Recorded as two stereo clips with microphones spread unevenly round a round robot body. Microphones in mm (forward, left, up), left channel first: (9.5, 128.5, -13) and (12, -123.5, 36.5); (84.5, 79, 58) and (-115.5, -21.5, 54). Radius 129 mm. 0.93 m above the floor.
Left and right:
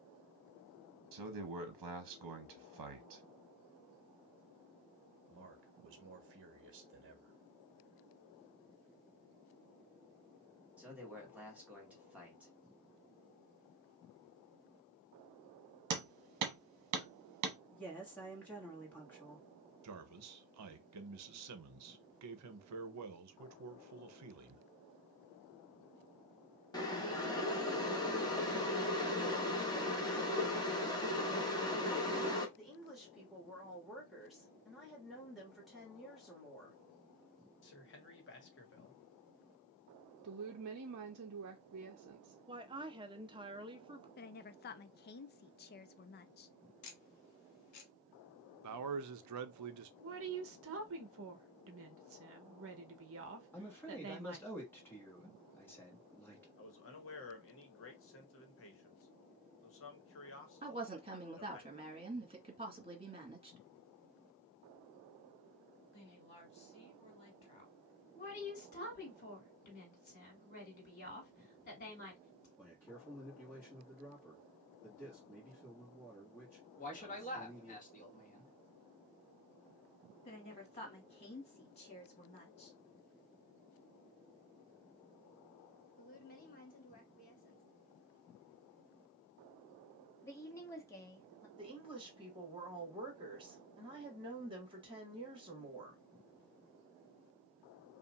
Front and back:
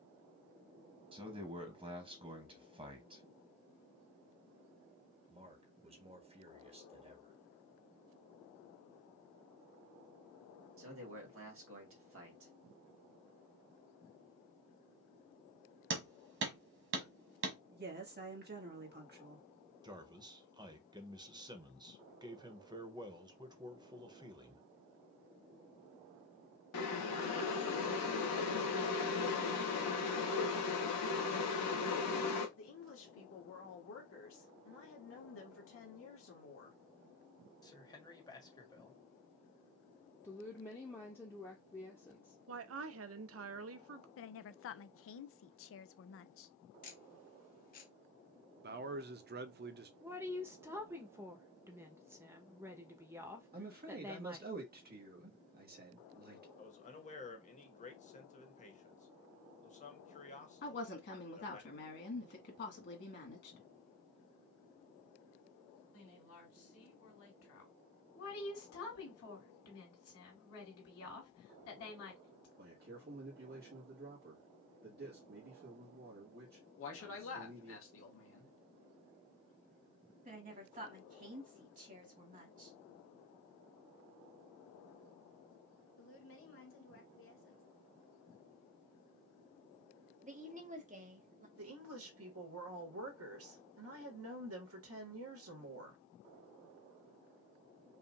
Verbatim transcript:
So they were at last going to fight. Mark was more furious than ever. So they were at last going to fight. Yes, I am generally punctual. Jarvis, Ike, and Missus Simmons gave him farewells which were full of feeling. The English people were all workers, and I had known them for ten years or more. Sir Henry Baskerville delude many minds into acquiescence. Why, I had entirely forgotten that I never thought my cane seat chairs were much. Bowers is dreadfully dis- What are you stopping for? Demanded Sam, ready to be off. I'm afraid I must might... owe it to you, I said, lick. I was unaware of any great sense of impatience, though some curiosity... I wasn't coming without her, Marion, if it could possibly be managed. In a large sea or lake trout. What are you stopping for? Demanded Sam, ready to be off, that they might... By a careful manipulation of the dropper, the disc may be filled with water, which... Why should I laugh? Immediate... asked the old man. That I never thought my cane seat chairs were much. Delude many minds into acquiescence. The evening was gay. The English people were all workers, and I had known them for ten years or more.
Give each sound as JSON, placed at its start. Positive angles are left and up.
{"t": 1.1, "sound": "a man speaking", "azimuth_deg": -85, "distance_m": 0.9}
{"t": 5.3, "sound": "a man speaking", "azimuth_deg": -110, "distance_m": 1.0}
{"t": 10.8, "sound": "a man speaking", "azimuth_deg": -175, "distance_m": 1.7}
{"t": 15.9, "sound": "hammering", "azimuth_deg": -120, "distance_m": 1.0}
{"t": 17.7, "sound": "a woman speaking", "azimuth_deg": 170, "distance_m": 1.7}
{"t": 19.8, "sound": "a man speaking", "azimuth_deg": -85, "distance_m": 0.8}
{"t": 26.7, "sound": "boiling", "azimuth_deg": 15, "distance_m": 1.2}
{"t": 32.6, "sound": "a woman speaking", "azimuth_deg": 5, "distance_m": 1.8}
{"t": 37.6, "sound": "a man speaking", "azimuth_deg": 95, "distance_m": 1.4}
{"t": 40.2, "sound": "a woman speaking", "azimuth_deg": -55, "distance_m": 0.6}
{"t": 42.5, "sound": "a woman speaking", "azimuth_deg": -165, "distance_m": 0.7}
{"t": 44.2, "sound": "a woman speaking", "azimuth_deg": 50, "distance_m": 0.6}
{"t": 46.8, "sound": "ticking", "azimuth_deg": 75, "distance_m": 1.1}
{"t": 48.6, "sound": "a man speaking", "azimuth_deg": -110, "distance_m": 0.6}
{"t": 50.0, "sound": "a woman speaking", "azimuth_deg": -80, "distance_m": 0.9}
{"t": 53.5, "sound": "a man speaking", "azimuth_deg": 165, "distance_m": 1.5}
{"t": 56.6, "sound": "a man speaking", "azimuth_deg": 80, "distance_m": 1.3}
{"t": 60.6, "sound": "a woman speaking", "azimuth_deg": -20, "distance_m": 1.8}
{"t": 65.9, "sound": "a woman speaking", "azimuth_deg": 30, "distance_m": 3.0}
{"t": 68.2, "sound": "a woman speaking", "azimuth_deg": 35, "distance_m": 3.0}
{"t": 72.6, "sound": "a man speaking", "azimuth_deg": 170, "distance_m": 1.6}
{"t": 76.8, "sound": "a man speaking", "azimuth_deg": 40, "distance_m": 1.6}
{"t": 80.2, "sound": "a woman speaking", "azimuth_deg": 155, "distance_m": 2.0}
{"t": 86.0, "sound": "a woman speaking", "azimuth_deg": 45, "distance_m": 2.0}
{"t": 90.2, "sound": "a woman speaking", "azimuth_deg": 160, "distance_m": 1.4}
{"t": 91.6, "sound": "a woman speaking", "azimuth_deg": -165, "distance_m": 2.0}